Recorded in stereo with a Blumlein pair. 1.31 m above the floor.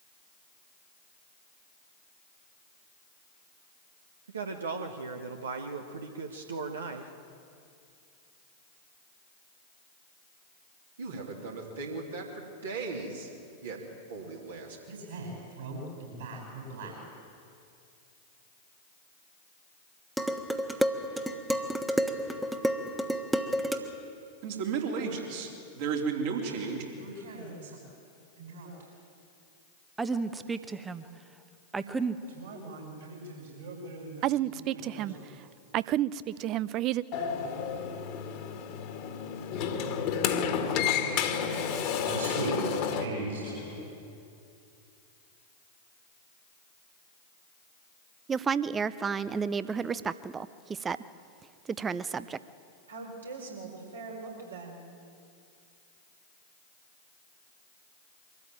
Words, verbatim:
I got a dollar here that'll buy you a pretty good store night. You haven't done a thing with that for days, yet only last. His head thrown back flat. Since the Middle Ages, there has been no change. I didn't speak to him. I couldn't. I didn't speak to him. I couldn't speak to him, for he did. You'll find the air fine and the neighborhood respectable, he said, to turn the subject. How dismal the fair looked then.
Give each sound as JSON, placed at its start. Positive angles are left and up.
{"t": 4.3, "sound": "a man speaking", "azimuth_deg": -70, "distance_m": 1.2}
{"t": 11.0, "sound": "a man speaking", "azimuth_deg": -65, "distance_m": 3.5}
{"t": 14.9, "sound": "a man speaking", "azimuth_deg": -65, "distance_m": 9.5}
{"t": 20.2, "sound": "dishes clattering", "azimuth_deg": -5, "distance_m": 1.4}
{"t": 24.4, "sound": "a man speaking", "azimuth_deg": -50, "distance_m": 3.0}
{"t": 26.9, "sound": "a woman speaking", "azimuth_deg": -65, "distance_m": 9.5}
{"t": 30.0, "sound": "a woman speaking", "azimuth_deg": -15, "distance_m": 1.1}
{"t": 32.3, "sound": "a man speaking", "azimuth_deg": -65, "distance_m": 6.5}
{"t": 34.2, "sound": "a woman speaking", "azimuth_deg": -35, "distance_m": 0.6}
{"t": 37.1, "sound": "a sliding door", "azimuth_deg": 45, "distance_m": 1.8}
{"t": 42.1, "sound": "a man speaking", "azimuth_deg": -60, "distance_m": 6.0}
{"t": 48.3, "sound": "a woman speaking", "azimuth_deg": -20, "distance_m": 0.6}
{"t": 52.9, "sound": "a woman speaking", "azimuth_deg": -70, "distance_m": 4.0}